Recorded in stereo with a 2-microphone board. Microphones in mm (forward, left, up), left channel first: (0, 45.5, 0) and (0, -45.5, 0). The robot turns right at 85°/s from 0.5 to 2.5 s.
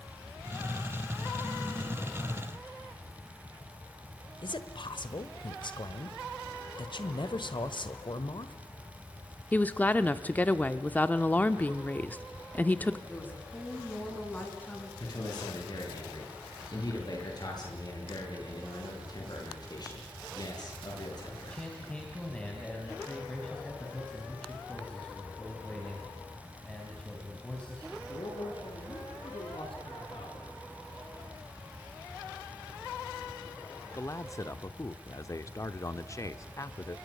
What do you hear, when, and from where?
4.4 s a man speaking: 60° left (ahead or behind), 1.5 m
9.5 s a woman speaking: 20° left (ahead or behind), 0.8 m
13.1 s a woman speaking: 20° left (ahead or behind), 6 m
15.0 s a man speaking: 50° left (ahead or behind), 8.5 m
21.4 s a man speaking: 10° left (ahead or behind), 4 m
28.1 s a man speaking: 70° left (ahead or behind), 6 m
34.0 s a man speaking: 35° left (ahead or behind), 0.9 m